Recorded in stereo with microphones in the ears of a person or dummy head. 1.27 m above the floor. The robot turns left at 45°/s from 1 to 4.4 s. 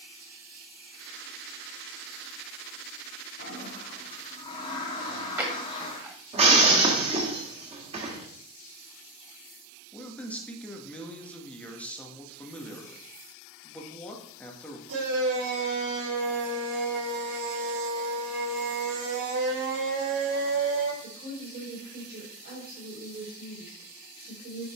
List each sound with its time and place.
3.4 s a toilet flushing: 70° left, 2 m; by 6.0 s 25° left, 2 m
5.0 s chewing: 5° right (ahead or behind), 1.6 m
6.3 s breaking glass: 30° right (ahead or behind), 1.7 m
9.9 s a man speaking: 5° left (ahead or behind), 1.8 m
14.9 s a shout: 85° right, 5 m
21.0 s a woman speaking: 50° right (ahead or behind), 4 m